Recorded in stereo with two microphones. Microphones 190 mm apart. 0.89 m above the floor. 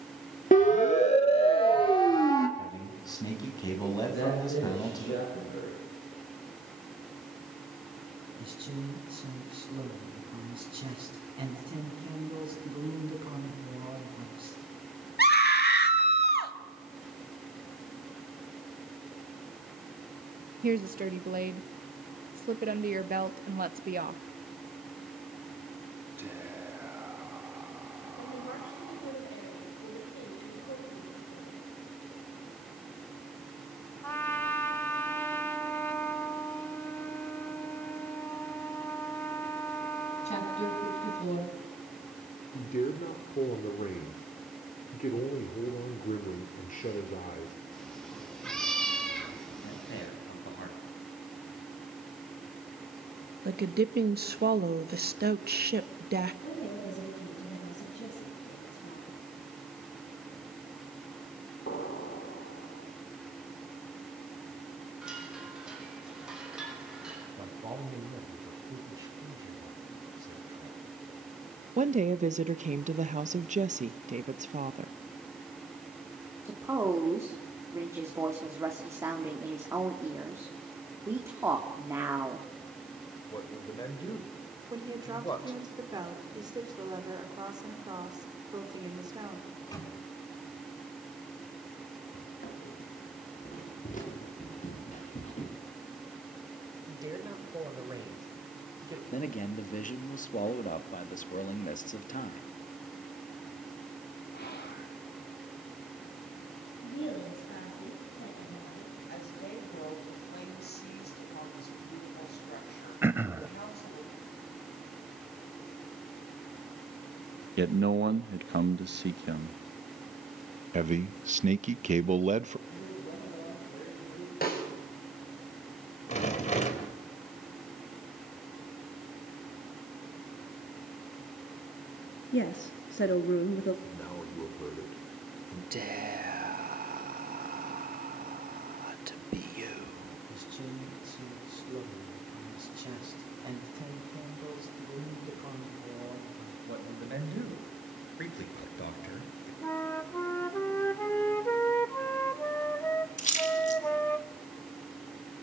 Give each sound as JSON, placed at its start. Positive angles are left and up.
{"t": 0.5, "sound": "a siren", "side_deg": 40, "distance_m": 3.0}
{"t": 2.6, "sound": "a man speaking", "side_deg": 20, "distance_m": 5.5}
{"t": 4.1, "sound": "a man speaking", "side_deg": 70, "distance_m": 8.0}
{"t": 8.4, "sound": "a man speaking", "side_deg": -25, "distance_m": 9.0}
{"t": 15.2, "sound": "a scream", "side_deg": 55, "distance_m": 2.0}
{"t": 20.6, "sound": "a woman speaking", "side_deg": -50, "distance_m": 0.8}
{"t": 26.2, "sound": "whispering", "side_deg": -10, "distance_m": 1.1}
{"t": 28.2, "sound": "a woman speaking", "side_deg": 80, "distance_m": 5.0}
{"t": 34.0, "sound": "a trumpet", "side_deg": 10, "distance_m": 1.5}
{"t": 40.2, "sound": "a woman speaking", "side_deg": 35, "distance_m": 7.5}
{"t": 42.5, "sound": "a man speaking", "side_deg": 40, "distance_m": 2.5}
{"t": 47.7, "sound": "a cat meowing", "side_deg": 5, "distance_m": 4.5}
{"t": 49.6, "sound": "a man speaking", "side_deg": 80, "distance_m": 6.5}
{"t": 53.5, "sound": "a woman speaking", "side_deg": -55, "distance_m": 1.3}
{"t": 56.4, "sound": "a woman speaking", "side_deg": 65, "distance_m": 8.5}
{"t": 61.7, "sound": "an explosion", "side_deg": 65, "distance_m": 2.5}
{"t": 65.0, "sound": "a chime", "side_deg": -5, "distance_m": 9.5}
{"t": 67.4, "sound": "a man speaking", "side_deg": -25, "distance_m": 5.0}
{"t": 71.8, "sound": "a woman speaking", "side_deg": -40, "distance_m": 0.8}
{"t": 76.5, "sound": "a woman speaking", "side_deg": -15, "distance_m": 2.5}
{"t": 83.3, "sound": "a man speaking", "side_deg": 20, "distance_m": 4.0}
{"t": 84.7, "sound": "a woman speaking", "side_deg": -20, "distance_m": 3.5}
{"t": 89.5, "sound": "a microwave", "side_deg": 20, "distance_m": 6.0}
{"t": 92.1, "sound": "footsteps", "side_deg": 50, "distance_m": 7.5}
{"t": 96.9, "sound": "a man speaking", "side_deg": -20, "distance_m": 3.5}
{"t": 99.1, "sound": "a man speaking", "side_deg": 40, "distance_m": 1.3}
{"t": 104.3, "sound": "whispering", "side_deg": 60, "distance_m": 3.0}
{"t": 106.8, "sound": "a woman speaking", "side_deg": 80, "distance_m": 7.5}
{"t": 109.1, "sound": "a woman speaking", "side_deg": 55, "distance_m": 5.0}
{"t": 113.0, "sound": "throat clearing", "side_deg": -10, "distance_m": 1.1}
{"t": 117.6, "sound": "a man speaking", "side_deg": -65, "distance_m": 0.7}
{"t": 120.7, "sound": "a man speaking", "side_deg": -40, "distance_m": 0.5}
{"t": 122.7, "sound": "a man speaking", "side_deg": 45, "distance_m": 8.5}
{"t": 124.4, "sound": "a snare drum", "side_deg": 50, "distance_m": 5.5}
{"t": 126.1, "sound": "a rattle", "side_deg": 35, "distance_m": 2.5}
{"t": 132.3, "sound": "a woman speaking", "side_deg": 70, "distance_m": 1.2}
{"t": 133.8, "sound": "a man speaking", "side_deg": 10, "distance_m": 3.5}
{"t": 135.7, "sound": "whispering", "side_deg": -50, "distance_m": 0.7}
{"t": 140.3, "sound": "a man speaking", "side_deg": -25, "distance_m": 4.0}
{"t": 146.7, "sound": "a man speaking", "side_deg": -65, "distance_m": 5.0}
{"t": 148.2, "sound": "a man speaking", "side_deg": 70, "distance_m": 3.0}
{"t": 149.6, "sound": "a flute", "side_deg": 10, "distance_m": 0.9}
{"t": 153.2, "sound": "a splash", "side_deg": 40, "distance_m": 2.5}